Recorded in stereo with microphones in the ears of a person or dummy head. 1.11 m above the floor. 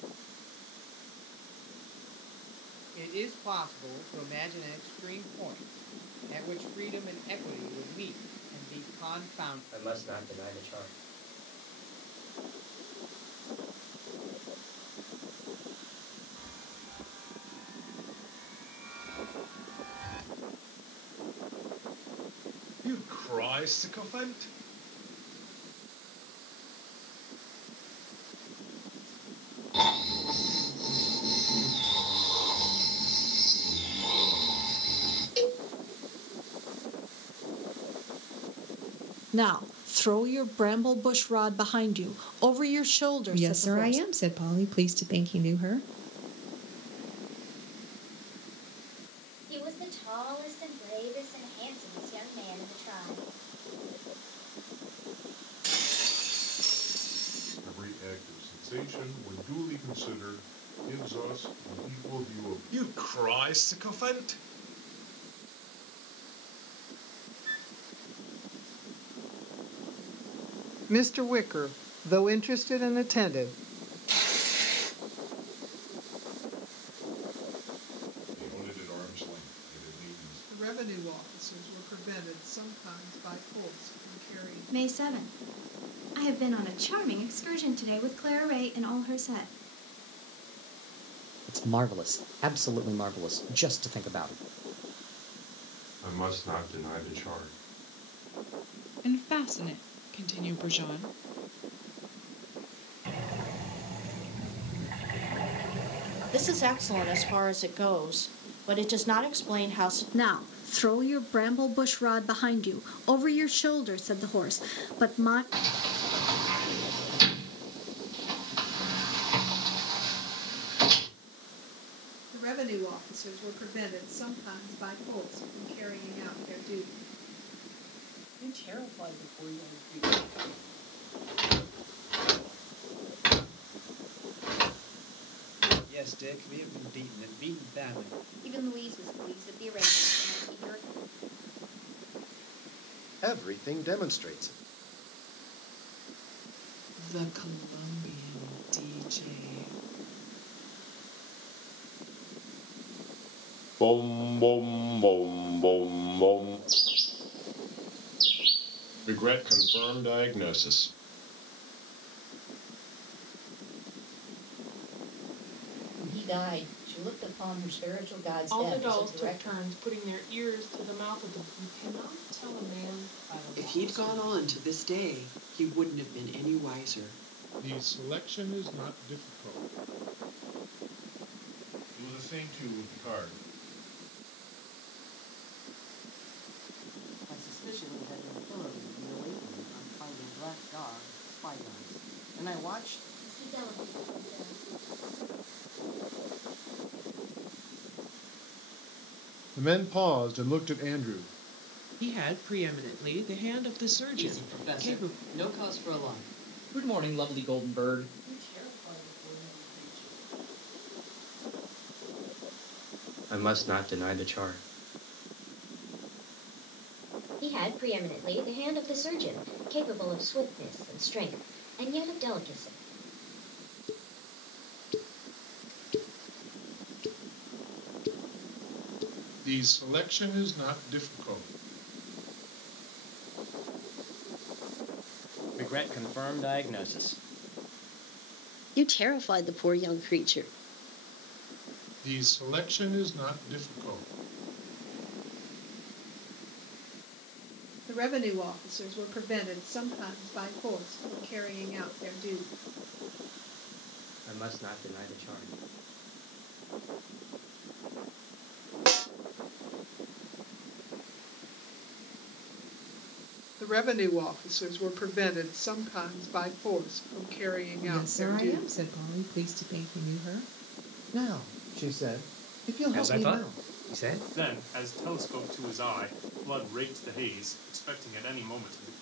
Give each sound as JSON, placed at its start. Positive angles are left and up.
{"t": 3.0, "sound": "a man speaking", "side_deg": -30, "distance_m": 1.5}
{"t": 9.7, "sound": "a man speaking", "side_deg": -20, "distance_m": 6.5}
{"t": 16.4, "sound": "a chime", "side_deg": -60, "distance_m": 2.5}
{"t": 22.8, "sound": "a man speaking", "side_deg": -10, "distance_m": 2.0}
{"t": 29.7, "sound": "snoring", "side_deg": 0, "distance_m": 3.0}
{"t": 35.4, "sound": "a cowbell", "side_deg": 0, "distance_m": 5.0}
{"t": 39.3, "sound": "a woman speaking", "side_deg": -30, "distance_m": 0.6}
{"t": 43.3, "sound": "a woman speaking", "side_deg": -35, "distance_m": 0.6}
{"t": 49.5, "sound": "a woman speaking", "side_deg": -20, "distance_m": 6.0}
{"t": 55.6, "sound": "dishes clattering", "side_deg": -40, "distance_m": 4.5}
{"t": 57.6, "sound": "a man speaking", "side_deg": -15, "distance_m": 4.0}
{"t": 62.7, "sound": "a man speaking", "side_deg": -75, "distance_m": 1.6}
{"t": 67.5, "sound": "a flute", "side_deg": -25, "distance_m": 3.0}
{"t": 70.9, "sound": "a woman speaking", "side_deg": -10, "distance_m": 0.7}
{"t": 74.1, "sound": "tearing paper", "side_deg": -10, "distance_m": 6.5}
{"t": 78.3, "sound": "a man speaking", "side_deg": -30, "distance_m": 4.5}
{"t": 80.5, "sound": "a woman speaking", "side_deg": -80, "distance_m": 1.5}
{"t": 84.7, "sound": "a woman speaking", "side_deg": -70, "distance_m": 2.5}
{"t": 91.5, "sound": "a man speaking", "side_deg": -20, "distance_m": 0.7}
{"t": 96.0, "sound": "a man speaking", "side_deg": -25, "distance_m": 6.0}
{"t": 99.0, "sound": "a woman speaking", "side_deg": 30, "distance_m": 0.6}
{"t": 103.0, "sound": "breathing", "side_deg": -40, "distance_m": 1.9}
{"t": 106.3, "sound": "a woman speaking", "side_deg": -35, "distance_m": 1.2}
{"t": 110.1, "sound": "a woman speaking", "side_deg": 55, "distance_m": 0.6}
{"t": 115.5, "sound": "a sliding door", "side_deg": -20, "distance_m": 1.1}
{"t": 122.3, "sound": "a woman speaking", "side_deg": -60, "distance_m": 2.0}
{"t": 128.4, "sound": "a woman speaking", "side_deg": -5, "distance_m": 3.0}
{"t": 130.0, "sound": "a door slam", "side_deg": -10, "distance_m": 3.0}
{"t": 135.9, "sound": "a man speaking", "side_deg": -45, "distance_m": 1.9}
{"t": 138.4, "sound": "a woman speaking", "side_deg": -10, "distance_m": 1.7}
{"t": 139.8, "sound": "a drill", "side_deg": -10, "distance_m": 6.0}
{"t": 143.2, "sound": "a man speaking", "side_deg": 15, "distance_m": 1.0}
{"t": 147.0, "sound": "a woman speaking", "side_deg": -85, "distance_m": 2.5}
{"t": 153.8, "sound": "singing", "side_deg": 25, "distance_m": 0.5}
{"t": 156.7, "sound": "a bird", "side_deg": 0, "distance_m": 6.5}
{"t": 159.1, "sound": "a man speaking", "side_deg": -25, "distance_m": 3.0}
{"t": 166.0, "sound": "a woman speaking", "side_deg": -20, "distance_m": 6.5}
{"t": 168.5, "sound": "a woman speaking", "side_deg": -30, "distance_m": 3.5}
{"t": 171.6, "sound": "a woman speaking", "side_deg": -20, "distance_m": 5.5}
{"t": 173.6, "sound": "a woman speaking", "side_deg": -80, "distance_m": 2.5}
{"t": 177.6, "sound": "a man speaking", "side_deg": -35, "distance_m": 1.0}
{"t": 182.0, "sound": "a man speaking", "side_deg": -20, "distance_m": 7.0}
{"t": 187.3, "sound": "a man speaking", "side_deg": 10, "distance_m": 2.0}
{"t": 193.2, "sound": "a woman speaking", "side_deg": -30, "distance_m": 5.0}
{"t": 199.6, "sound": "a man speaking", "side_deg": -5, "distance_m": 0.8}
{"t": 202.0, "sound": "a woman speaking", "side_deg": -50, "distance_m": 1.3}
{"t": 204.2, "sound": "a man speaking", "side_deg": -30, "distance_m": 4.5}
{"t": 206.7, "sound": "a man speaking", "side_deg": -25, "distance_m": 1.5}
{"t": 208.2, "sound": "a woman speaking", "side_deg": -35, "distance_m": 5.5}
{"t": 213.3, "sound": "a man speaking", "side_deg": -25, "distance_m": 2.0}
{"t": 217.4, "sound": "a woman speaking", "side_deg": -15, "distance_m": 3.5}
{"t": 223.9, "sound": "a pop", "side_deg": 45, "distance_m": 0.5}
{"t": 229.4, "sound": "a man speaking", "side_deg": -60, "distance_m": 2.5}
{"t": 235.6, "sound": "a man speaking", "side_deg": 5, "distance_m": 0.9}
{"t": 238.8, "sound": "a woman speaking", "side_deg": 50, "distance_m": 0.6}
{"t": 242.0, "sound": "a man speaking", "side_deg": -70, "distance_m": 2.0}
{"t": 247.9, "sound": "a woman speaking", "side_deg": 0, "distance_m": 1.6}
{"t": 254.3, "sound": "a man speaking", "side_deg": -15, "distance_m": 1.3}
{"t": 258.9, "sound": "a snare drum", "side_deg": -60, "distance_m": 1.4}
{"t": 263.6, "sound": "a woman speaking", "side_deg": 5, "distance_m": 1.7}
{"t": 267.8, "sound": "a woman speaking", "side_deg": -70, "distance_m": 0.9}
{"t": 271.1, "sound": "a man speaking", "side_deg": -30, "distance_m": 1.2}
{"t": 272.9, "sound": "a man speaking", "side_deg": -55, "distance_m": 1.2}
{"t": 274.4, "sound": "a man speaking", "side_deg": -20, "distance_m": 2.0}